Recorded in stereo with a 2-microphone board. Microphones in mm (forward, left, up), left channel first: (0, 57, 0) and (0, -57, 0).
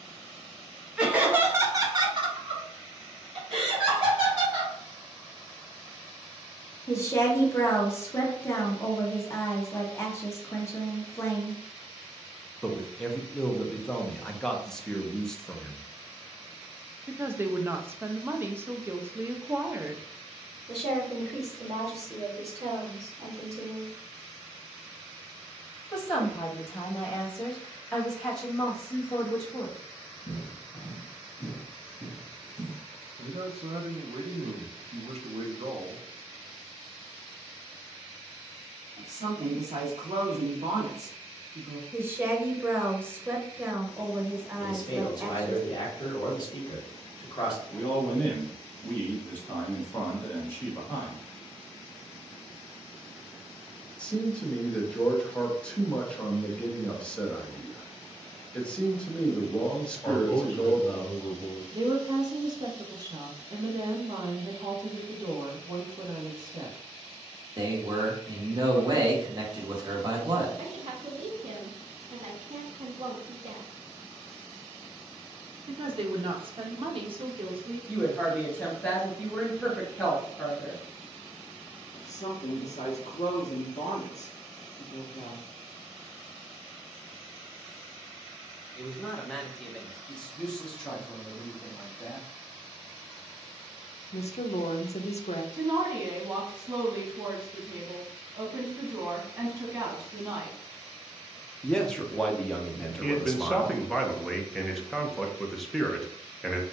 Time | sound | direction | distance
1.0 | laughter | 10° right (ahead or behind) | 1.2 m
6.9 | a woman speaking | 25° left (ahead or behind) | 1.0 m
12.6 | a man speaking | 5° left (ahead or behind) | 0.6 m
17.1 | a woman speaking | 20° right (ahead or behind) | 0.5 m
20.7 | a woman speaking | 75° right (ahead or behind) | 2 m
25.9 | a woman speaking | 5° left (ahead or behind) | 1.6 m
30.3 | footsteps | 45° left (ahead or behind) | 1.3 m
33.2 | a man speaking | 60° right (ahead or behind) | 0.7 m
39.0 | a woman speaking | 75° right (ahead or behind) | 1.8 m
41.9 | a woman speaking | 20° right (ahead or behind) | 0.8 m
44.6 | a man speaking | 40° left (ahead or behind) | 1.5 m
47.7 | a man speaking | 20° left (ahead or behind) | 1.2 m
54.0 | a man speaking | 10° left (ahead or behind) | 1.0 m
60.0 | a man speaking | 15° left (ahead or behind) | 1.9 m
61.7 | a woman speaking | 35° right (ahead or behind) | 1.0 m
67.6 | a man speaking | 40° right (ahead or behind) | 1.1 m
70.6 | a woman speaking | 85° right | 1.2 m
75.7 | a woman speaking | 50° right (ahead or behind) | 0.8 m
77.9 | a woman speaking | 15° left (ahead or behind) | 0.9 m
81.9 | a woman speaking | 80° left | 1.5 m
88.8 | a man speaking | 5° left (ahead or behind) | 0.8 m
90.1 | a man speaking | 5° left (ahead or behind) | 1.0 m
94.1 | a woman speaking | 70° left (ahead or behind) | 0.5 m
95.5 | a woman speaking | 30° right (ahead or behind) | 1.4 m
101.6 | a man speaking | 5° left (ahead or behind) | 0.5 m
103.0 | a man speaking | centre (ahead or behind) | 0.7 m